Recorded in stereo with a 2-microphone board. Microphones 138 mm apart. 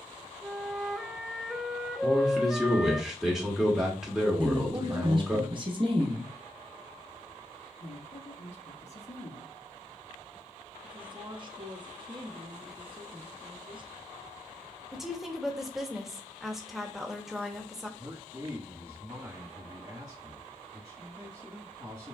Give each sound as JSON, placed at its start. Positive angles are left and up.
{"t": 0.4, "sound": "a flute", "side_deg": -5, "distance_m": 0.5}
{"t": 2.0, "sound": "a man speaking", "side_deg": -5, "distance_m": 1.1}
{"t": 4.4, "sound": "a woman speaking", "side_deg": -35, "distance_m": 1.0}
{"t": 7.8, "sound": "a woman speaking", "side_deg": 50, "distance_m": 1.1}
{"t": 10.8, "sound": "a woman speaking", "side_deg": -35, "distance_m": 0.7}
{"t": 14.9, "sound": "a woman speaking", "side_deg": 0, "distance_m": 0.8}
{"t": 18.0, "sound": "a man speaking", "side_deg": -25, "distance_m": 1.4}